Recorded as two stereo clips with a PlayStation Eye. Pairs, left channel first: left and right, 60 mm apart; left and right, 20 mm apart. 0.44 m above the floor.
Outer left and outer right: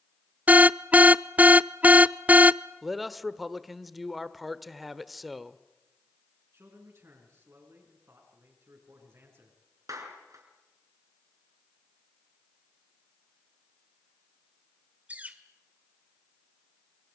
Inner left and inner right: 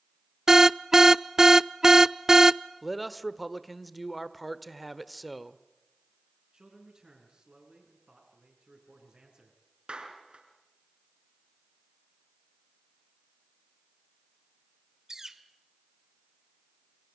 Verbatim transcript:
Let us Republicans do our part to have it so. Children returned slowly and thoughtfully to report his answer.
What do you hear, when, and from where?
0.5 s an alarm: 25° right (ahead or behind), 0.6 m
2.8 s a man speaking: centre (ahead or behind), 1.1 m
6.5 s a man speaking: 50° right (ahead or behind), 6 m
9.9 s a clap: 70° right (ahead or behind), 4.5 m
15.1 s a bird: 25° right (ahead or behind), 1.8 m